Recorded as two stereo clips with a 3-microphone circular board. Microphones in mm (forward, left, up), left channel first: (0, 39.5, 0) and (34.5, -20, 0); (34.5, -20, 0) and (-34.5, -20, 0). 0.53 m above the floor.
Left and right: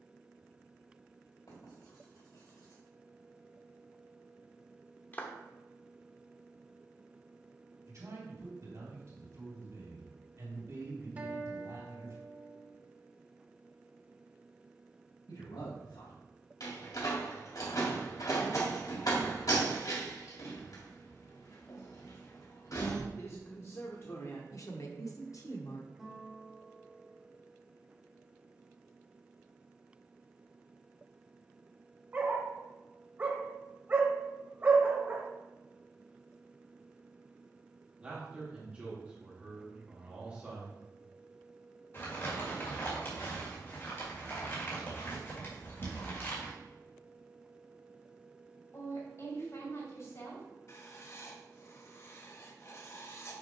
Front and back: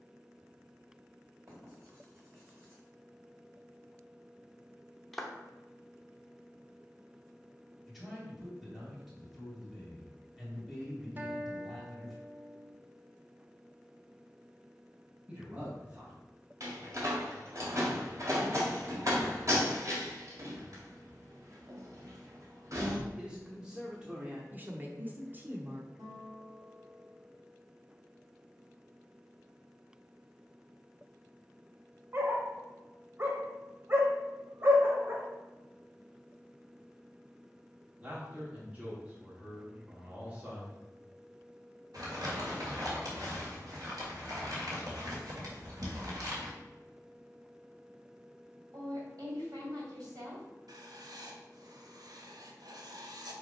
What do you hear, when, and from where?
1.5 s writing: 135° left, 3 m
5.1 s a clap: 85° left, 0.7 m
7.9 s a man speaking: 90° right, 3 m
11.2 s a guitar: 125° right, 0.8 m
15.3 s a man speaking: 110° left, 3 m
16.6 s a door slam: 145° left, 1.7 m
23.2 s a man speaking: 105° left, 0.8 m
24.5 s a woman speaking: 125° left, 1.0 m
26.0 s a guitar: 150° right, 1.7 m
32.1 s a dog barking: 125° right, 1.1 m
38.0 s a man speaking: 120° right, 1.6 m
41.9 s crumpling: 170° left, 2.0 m
48.7 s a woman speaking: 160° left, 3 m
50.7 s writing: 165° left, 0.9 m